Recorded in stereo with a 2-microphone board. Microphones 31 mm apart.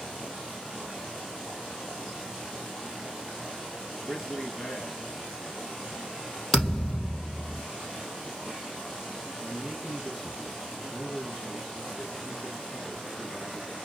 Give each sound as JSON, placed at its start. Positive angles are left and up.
{"t": 4.0, "sound": "a man speaking", "side_deg": -5, "distance_m": 3.0}
{"t": 6.5, "sound": "a thud", "side_deg": 10, "distance_m": 3.5}
{"t": 9.4, "sound": "a man speaking", "side_deg": 5, "distance_m": 6.5}